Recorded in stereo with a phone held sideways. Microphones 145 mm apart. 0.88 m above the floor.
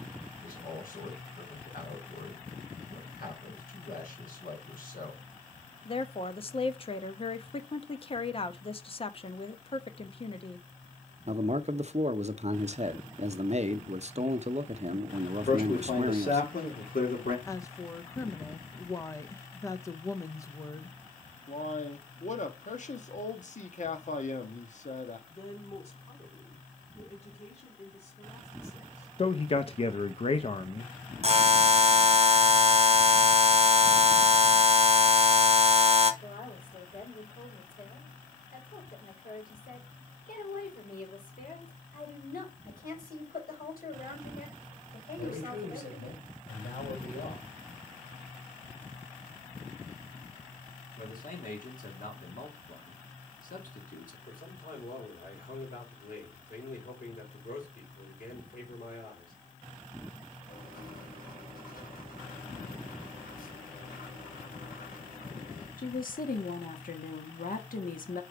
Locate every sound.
0.4 s a man speaking: 80° left, 4 m
5.8 s a woman speaking: 40° left (ahead or behind), 0.7 m
11.3 s a man speaking: 50° right (ahead or behind), 0.6 m
15.5 s a man speaking: 75° left (ahead or behind), 2 m
17.5 s a woman speaking: 20° left (ahead or behind), 0.5 m
21.5 s a man speaking: 55° left (ahead or behind), 1.2 m
25.3 s a woman speaking: 50° left (ahead or behind), 2.0 m
29.2 s a man speaking: 45° left (ahead or behind), 0.5 m
31.2 s a buzzer: 45° right (ahead or behind), 0.9 m
36.2 s a woman speaking: 80° left, 4 m
42.6 s a woman speaking: 80° left, 4 m
45.2 s a man speaking: 85° left, 4.5 m
51.0 s a man speaking: 70° left (ahead or behind), 2.5 m
54.3 s a man speaking: 80° left, 4 m
60.5 s writing: 85° left, 3.5 m
65.8 s a woman speaking: 75° left (ahead or behind), 1.4 m